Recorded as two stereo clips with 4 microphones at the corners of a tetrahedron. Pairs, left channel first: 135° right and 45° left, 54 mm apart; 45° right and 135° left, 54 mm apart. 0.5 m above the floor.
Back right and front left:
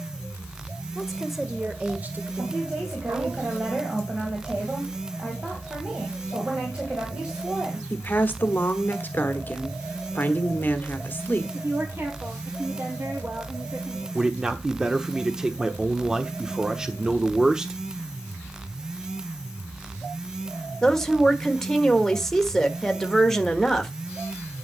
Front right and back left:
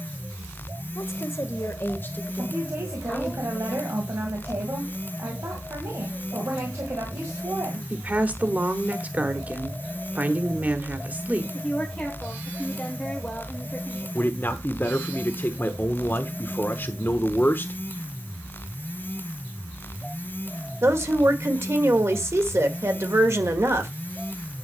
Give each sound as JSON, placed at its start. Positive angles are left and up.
{"t": 0.9, "sound": "a woman speaking", "azimuth_deg": -50, "distance_m": 2.0}
{"t": 2.4, "sound": "a woman speaking", "azimuth_deg": 115, "distance_m": 2.5}
{"t": 7.9, "sound": "a woman speaking", "azimuth_deg": -175, "distance_m": 1.2}
{"t": 11.5, "sound": "a woman speaking", "azimuth_deg": 20, "distance_m": 2.0}
{"t": 14.2, "sound": "a man speaking", "azimuth_deg": -25, "distance_m": 1.0}
{"t": 20.8, "sound": "a woman speaking", "azimuth_deg": 145, "distance_m": 1.4}